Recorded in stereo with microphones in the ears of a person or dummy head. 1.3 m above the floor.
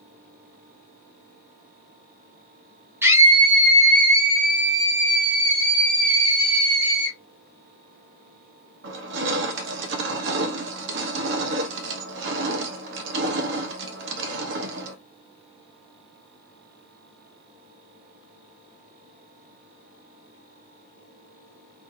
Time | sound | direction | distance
3.0 | a scream | 10° right (ahead or behind) | 1.1 m
8.8 | crushing | 65° right (ahead or behind) | 0.9 m